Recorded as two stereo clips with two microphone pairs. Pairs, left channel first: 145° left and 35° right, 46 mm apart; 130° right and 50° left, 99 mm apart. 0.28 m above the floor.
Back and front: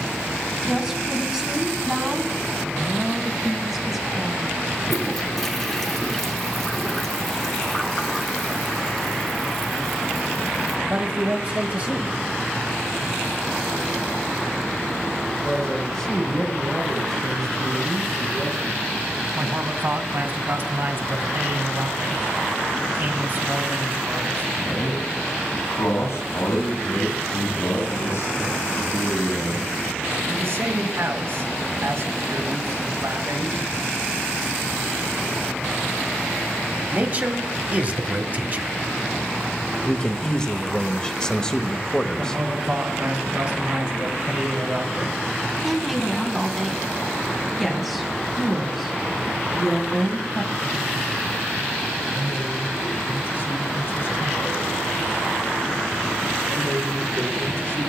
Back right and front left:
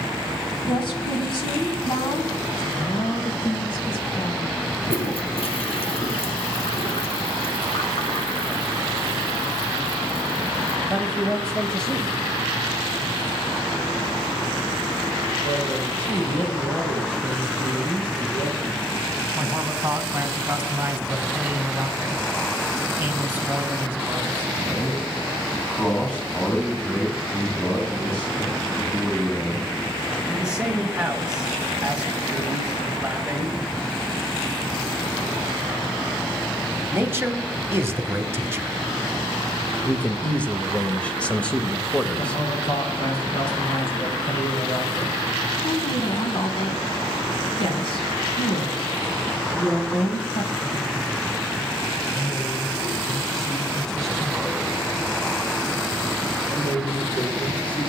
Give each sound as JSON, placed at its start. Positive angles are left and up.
{"t": 0.7, "sound": "a woman speaking", "azimuth_deg": -105, "distance_m": 3.0}
{"t": 2.6, "sound": "a woman speaking", "azimuth_deg": -115, "distance_m": 3.0}
{"t": 4.8, "sound": "a toilet flushing", "azimuth_deg": -130, "distance_m": 1.6}
{"t": 10.9, "sound": "a man speaking", "azimuth_deg": -55, "distance_m": 1.1}
{"t": 15.4, "sound": "a man speaking", "azimuth_deg": -130, "distance_m": 7.5}
{"t": 19.4, "sound": "a man speaking", "azimuth_deg": -15, "distance_m": 2.5}
{"t": 24.6, "sound": "a man speaking", "azimuth_deg": 155, "distance_m": 5.5}
{"t": 30.3, "sound": "a man speaking", "azimuth_deg": -30, "distance_m": 4.5}
{"t": 36.9, "sound": "a man speaking", "azimuth_deg": -5, "distance_m": 1.2}
{"t": 39.9, "sound": "a man speaking", "azimuth_deg": 180, "distance_m": 0.9}
{"t": 42.1, "sound": "a man speaking", "azimuth_deg": -100, "distance_m": 6.5}
{"t": 45.6, "sound": "a woman speaking", "azimuth_deg": -115, "distance_m": 2.0}
{"t": 47.6, "sound": "a woman speaking", "azimuth_deg": -115, "distance_m": 4.5}
{"t": 52.1, "sound": "a man speaking", "azimuth_deg": 145, "distance_m": 2.0}
{"t": 56.5, "sound": "a man speaking", "azimuth_deg": -55, "distance_m": 7.0}